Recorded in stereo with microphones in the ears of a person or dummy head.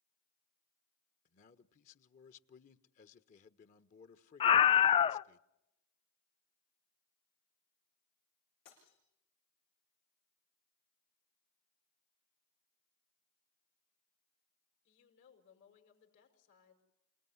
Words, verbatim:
And now the pieces were as brilliant as if they had been on board a frigate. You know the mowing of the death scythe.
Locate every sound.
1.2 s a man speaking: 40° left (ahead or behind), 1.4 m
4.4 s a scream: 35° left (ahead or behind), 0.7 m
8.7 s breaking glass: 60° left (ahead or behind), 9.5 m
14.8 s a woman speaking: 70° left (ahead or behind), 5.5 m